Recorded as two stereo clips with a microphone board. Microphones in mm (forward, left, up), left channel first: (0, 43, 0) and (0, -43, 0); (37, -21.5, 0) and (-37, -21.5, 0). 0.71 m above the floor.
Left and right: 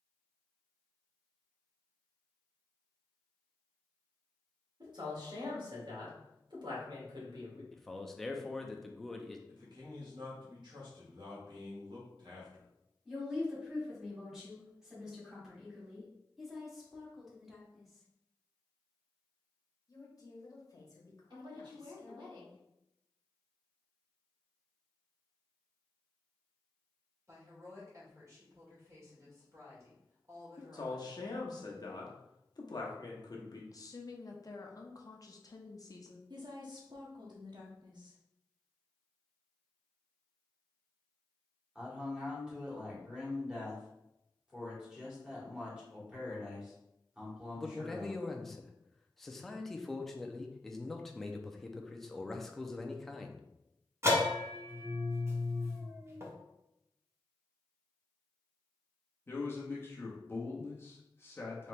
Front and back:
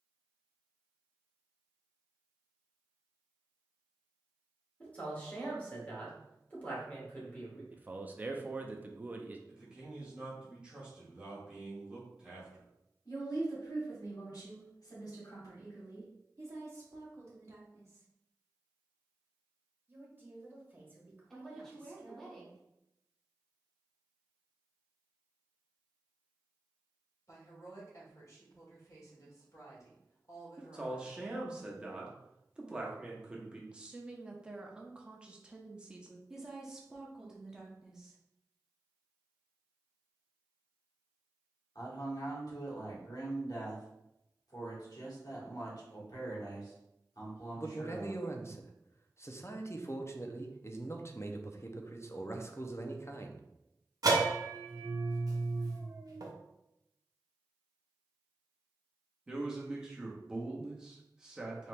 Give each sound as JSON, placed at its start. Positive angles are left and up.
{"t": 4.8, "sound": "a man speaking", "azimuth_deg": -70, "distance_m": 1.9}
{"t": 7.7, "sound": "a man speaking", "azimuth_deg": 175, "distance_m": 0.5}
{"t": 9.5, "sound": "a man speaking", "azimuth_deg": -105, "distance_m": 1.8}
{"t": 13.1, "sound": "a woman speaking", "azimuth_deg": -5, "distance_m": 2.5}
{"t": 16.4, "sound": "a woman speaking", "azimuth_deg": -175, "distance_m": 1.3}
{"t": 19.9, "sound": "a woman speaking", "azimuth_deg": 120, "distance_m": 1.2}
{"t": 21.3, "sound": "a woman speaking", "azimuth_deg": -85, "distance_m": 1.8}
{"t": 27.3, "sound": "a woman speaking", "azimuth_deg": -40, "distance_m": 2.5}
{"t": 30.6, "sound": "a man speaking", "azimuth_deg": 105, "distance_m": 1.0}
{"t": 33.7, "sound": "a woman speaking", "azimuth_deg": 105, "distance_m": 0.7}
{"t": 36.3, "sound": "a woman speaking", "azimuth_deg": -100, "distance_m": 1.0}
{"t": 41.8, "sound": "a man speaking", "azimuth_deg": -10, "distance_m": 2.0}
{"t": 47.6, "sound": "a man speaking", "azimuth_deg": 5, "distance_m": 0.5}
{"t": 54.0, "sound": "a bell", "azimuth_deg": -145, "distance_m": 0.7}
{"t": 59.3, "sound": "a man speaking", "azimuth_deg": 110, "distance_m": 1.1}